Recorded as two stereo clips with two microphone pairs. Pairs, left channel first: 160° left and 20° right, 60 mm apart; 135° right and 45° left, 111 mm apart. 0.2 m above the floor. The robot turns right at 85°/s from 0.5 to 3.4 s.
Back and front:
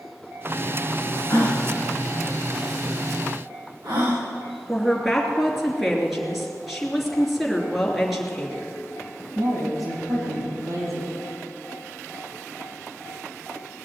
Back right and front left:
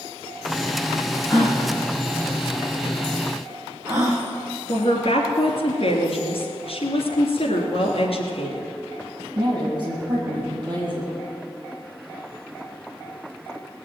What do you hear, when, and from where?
1.3 s a gasp: 160° left, 5 m; by 4.2 s 20° right, 5 m
4.7 s a woman speaking: 110° right, 3 m
9.3 s a woman speaking: straight ahead, 6.5 m